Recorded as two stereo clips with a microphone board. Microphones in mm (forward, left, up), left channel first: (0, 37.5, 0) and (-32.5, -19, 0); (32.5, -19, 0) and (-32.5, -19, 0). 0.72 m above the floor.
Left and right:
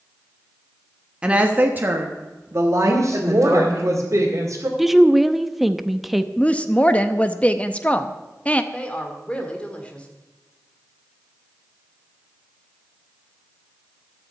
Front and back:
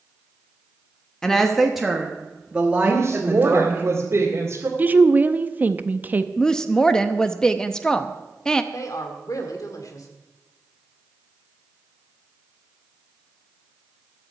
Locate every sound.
1.2 s a woman speaking: 70° right, 1.1 m; by 3.8 s 125° right, 2 m
2.8 s a woman speaking: 145° right, 2 m
4.8 s a woman speaking: 155° left, 0.6 m
6.4 s a woman speaking: 55° left, 0.8 m
8.7 s a woman speaking: 10° right, 1.8 m